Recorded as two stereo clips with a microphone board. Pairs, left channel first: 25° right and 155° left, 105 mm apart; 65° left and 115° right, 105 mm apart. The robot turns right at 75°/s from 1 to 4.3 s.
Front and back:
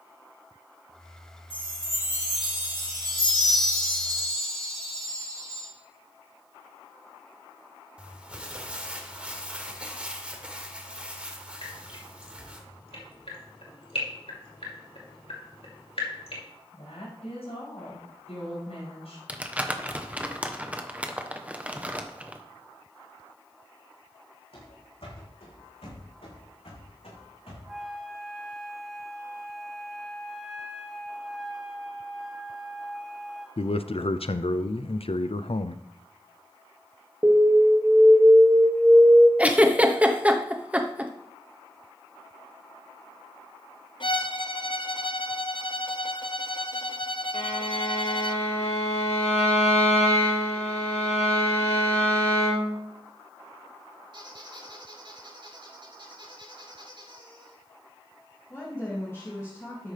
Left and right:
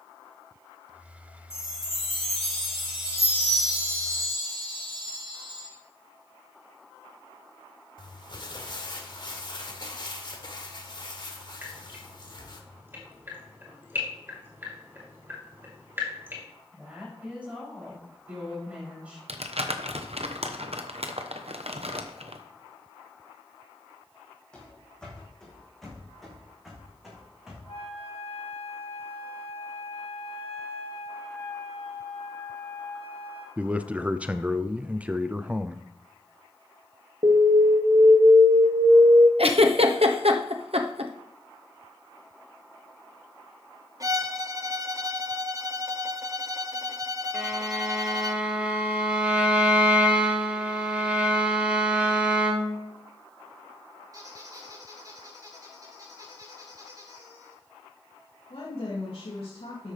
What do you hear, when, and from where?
1.5 s a chime: 5° left, 5 m; by 5.7 s 145° right, 5 m
8.0 s crumpling: 85° left, 1.7 m
11.6 s dripping: 45° right, 3.5 m
16.7 s a woman speaking: 35° right, 7 m
19.3 s crumpling: 125° right, 1.0 m
24.5 s running footsteps: 10° right, 5.5 m; by 27.6 s 30° right, 7.5 m
27.7 s a flute: 65° left, 2.5 m
33.6 s a man speaking: 35° right, 0.5 m
37.2 s an alarm: 135° right, 2.0 m
39.4 s a giggle: 125° right, 0.9 m
44.0 s a violin: 55° right, 0.7 m
47.3 s a violin: 35° right, 2 m
54.1 s a squeak: 165° right, 5.5 m
58.5 s a woman speaking: 40° left, 2.5 m